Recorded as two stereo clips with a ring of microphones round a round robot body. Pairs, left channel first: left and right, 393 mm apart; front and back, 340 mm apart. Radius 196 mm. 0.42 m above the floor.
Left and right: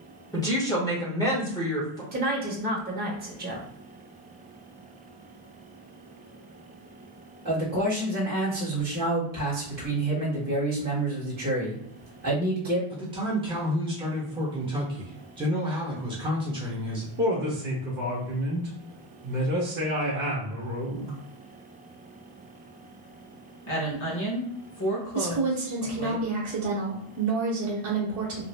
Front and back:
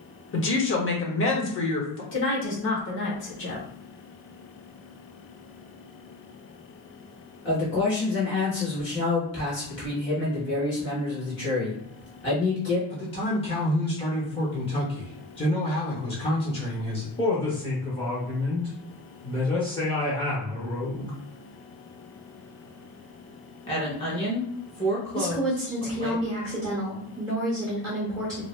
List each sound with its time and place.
0.3 s a woman speaking: 15° left, 1.0 m
2.1 s a woman speaking: 35° right, 1.1 m
7.5 s a man speaking: 35° right, 1.4 m
12.9 s a man speaking: 40° right, 0.8 m
17.2 s a woman speaking: 60° right, 0.9 m
23.7 s a woman speaking: 65° left, 1.8 m
25.1 s a woman speaking: 105° right, 1.0 m